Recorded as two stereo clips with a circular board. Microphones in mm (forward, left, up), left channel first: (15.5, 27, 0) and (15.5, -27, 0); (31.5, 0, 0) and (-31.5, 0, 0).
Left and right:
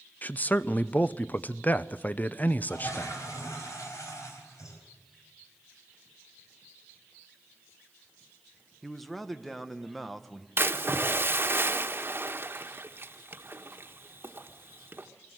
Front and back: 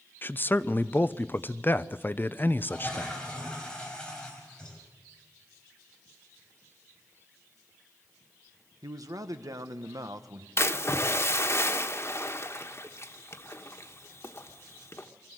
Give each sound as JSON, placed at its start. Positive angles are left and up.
{"t": 0.2, "sound": "a man speaking", "azimuth_deg": 45, "distance_m": 0.6}
{"t": 2.6, "sound": "a toilet flushing", "azimuth_deg": 75, "distance_m": 5.0}
{"t": 8.8, "sound": "a man speaking", "azimuth_deg": 175, "distance_m": 1.2}
{"t": 10.6, "sound": "a splash", "azimuth_deg": -45, "distance_m": 1.3}